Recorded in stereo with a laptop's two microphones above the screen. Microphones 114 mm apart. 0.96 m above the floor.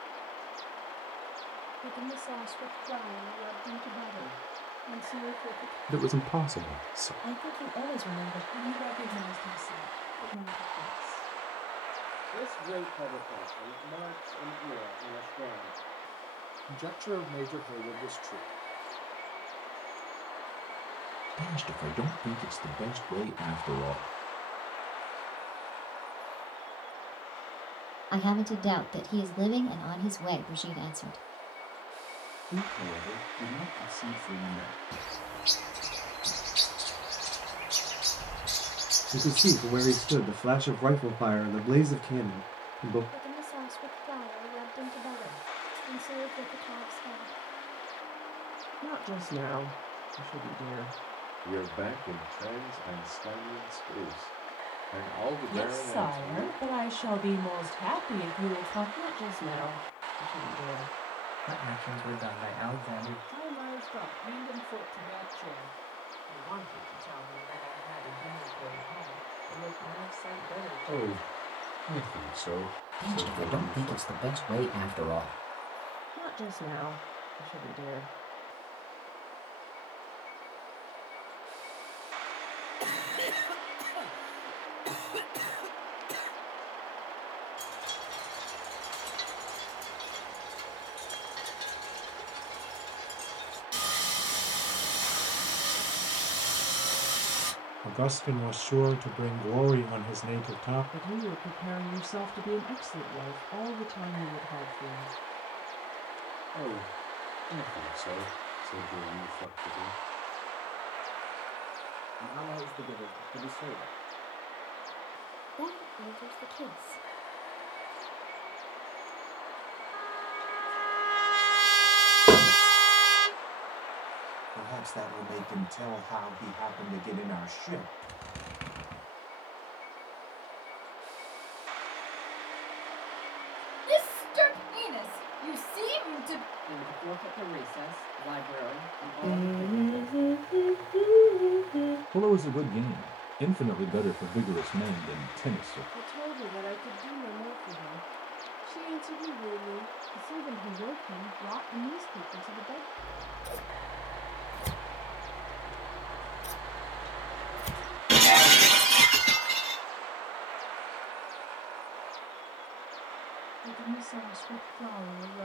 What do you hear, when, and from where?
1.8 s a woman speaking: 35° right (ahead or behind), 1.6 m; by 5.8 s 70° right (ahead or behind), 2 m
5.9 s a man speaking: 25° right (ahead or behind), 0.8 m
7.2 s a woman speaking: 50° left (ahead or behind), 0.7 m
8.5 s a woman speaking: 75° right (ahead or behind), 2 m
12.3 s a man speaking: 70° right (ahead or behind), 1.4 m
16.7 s a man speaking: 35° right (ahead or behind), 1.1 m
21.4 s a man speaking: 10° left (ahead or behind), 0.7 m
28.1 s a woman speaking: 40° left (ahead or behind), 0.7 m
32.5 s a man speaking: 15° right (ahead or behind), 1.4 m
34.9 s a bird: 50° right (ahead or behind), 2.5 m
39.1 s a man speaking: 40° right (ahead or behind), 0.8 m
43.1 s a woman speaking: 35° right (ahead or behind), 1.3 m
48.8 s a woman speaking: 30° right (ahead or behind), 0.8 m
51.5 s a man speaking: 70° right (ahead or behind), 1.5 m
55.5 s a woman speaking: 25° right (ahead or behind), 1.7 m
59.0 s a woman speaking: 70° right (ahead or behind), 3 m
61.5 s a man speaking: 40° right (ahead or behind), 1.0 m
63.3 s a man speaking: 75° right (ahead or behind), 1.5 m
66.3 s a woman speaking: 20° right (ahead or behind), 1.7 m
70.9 s a man speaking: 45° right (ahead or behind), 2 m
73.0 s a man speaking: 45° right (ahead or behind), 1.7 m
76.2 s a woman speaking: 35° right (ahead or behind), 0.7 m
82.8 s a cough: 60° right (ahead or behind), 0.5 m
87.6 s a chime: 45° right (ahead or behind), 3 m
93.7 s sawing: 45° right (ahead or behind), 1.5 m
97.8 s a man speaking: 80° right, 0.8 m
100.9 s a woman speaking: 10° left (ahead or behind), 1.0 m
106.5 s a man speaking: 70° right (ahead or behind), 1.4 m
112.2 s a man speaking: 55° right (ahead or behind), 1.1 m
115.6 s a woman speaking: 50° left (ahead or behind), 0.7 m
119.9 s a trumpet: centre (ahead or behind), 0.9 m
122.3 s hammering: 15° right (ahead or behind), 0.8 m
124.5 s a man speaking: 30° right (ahead or behind), 1.3 m
128.0 s a squeak: 20° right (ahead or behind), 1.2 m
133.9 s a shout: 40° right (ahead or behind), 1.4 m
136.7 s a woman speaking: 75° right (ahead or behind), 2 m
139.2 s singing: 75° left (ahead or behind), 0.8 m
142.1 s a man speaking: 65° right (ahead or behind), 0.5 m
145.9 s a woman speaking: 45° right (ahead or behind), 1.3 m
150.2 s a woman speaking: 35° right (ahead or behind), 0.7 m
153.0 s scissors: 85° left, 0.7 m
158.1 s breaking glass: 70° right (ahead or behind), 2 m
163.6 s a woman speaking: 40° right (ahead or behind), 1.3 m